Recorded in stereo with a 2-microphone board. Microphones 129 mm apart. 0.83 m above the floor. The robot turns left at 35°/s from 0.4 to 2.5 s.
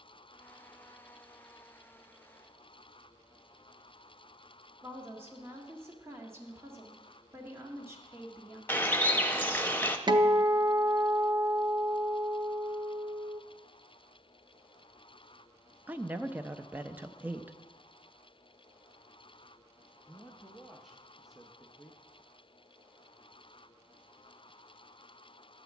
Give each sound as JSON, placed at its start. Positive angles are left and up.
{"t": 4.8, "sound": "a woman speaking", "side_deg": -20, "distance_m": 1.5}
{"t": 8.7, "sound": "a bird", "side_deg": 15, "distance_m": 0.7}
{"t": 10.1, "sound": "a guitar", "side_deg": -35, "distance_m": 0.5}
{"t": 15.9, "sound": "a woman speaking", "side_deg": -15, "distance_m": 0.5}
{"t": 20.1, "sound": "a man speaking", "side_deg": -5, "distance_m": 0.8}